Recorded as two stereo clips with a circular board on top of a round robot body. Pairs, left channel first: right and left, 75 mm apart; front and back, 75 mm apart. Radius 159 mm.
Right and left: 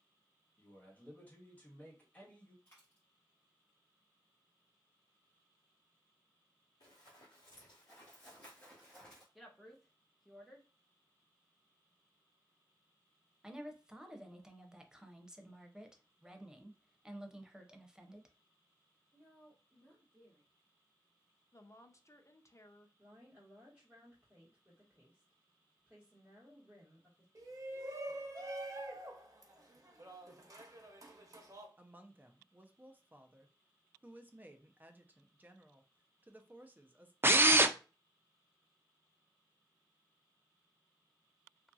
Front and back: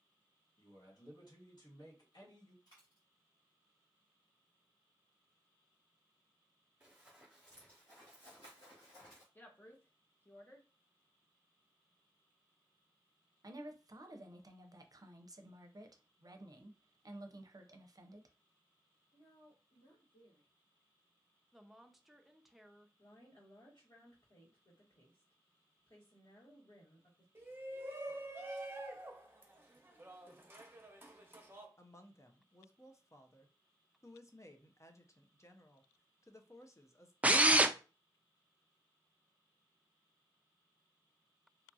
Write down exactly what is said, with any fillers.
You are at liberty to make any use. Get up, Ruth. You ordered? I never thought of anything of that kind, said Margaret, reddening and looking hurt and offended. No, not really. The monster in terror. Line a large round plate with the paste. Place a narrow rim of the... Among them was Wolfsfather, who was made an adjutant general to the forces as...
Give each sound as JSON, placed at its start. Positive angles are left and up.
{"t": 0.6, "sound": "a man speaking", "azimuth_deg": -20, "distance_m": 1.7}
{"t": 2.6, "sound": "a dropped coin", "azimuth_deg": -40, "distance_m": 0.6}
{"t": 6.8, "sound": "running footsteps", "azimuth_deg": -115, "distance_m": 1.0}
{"t": 9.3, "sound": "a woman speaking", "azimuth_deg": 5, "distance_m": 0.9}
{"t": 13.4, "sound": "a woman speaking", "azimuth_deg": 170, "distance_m": 0.7}
{"t": 19.1, "sound": "a woman speaking", "azimuth_deg": 0, "distance_m": 1.8}
{"t": 21.5, "sound": "a woman speaking", "azimuth_deg": -95, "distance_m": 0.7}
{"t": 23.0, "sound": "a woman speaking", "azimuth_deg": 20, "distance_m": 1.7}
{"t": 27.4, "sound": "a shout", "azimuth_deg": 120, "distance_m": 1.0}
{"t": 31.8, "sound": "a woman speaking", "azimuth_deg": 35, "distance_m": 0.7}
{"t": 37.2, "sound": "a drill", "azimuth_deg": 120, "distance_m": 0.5}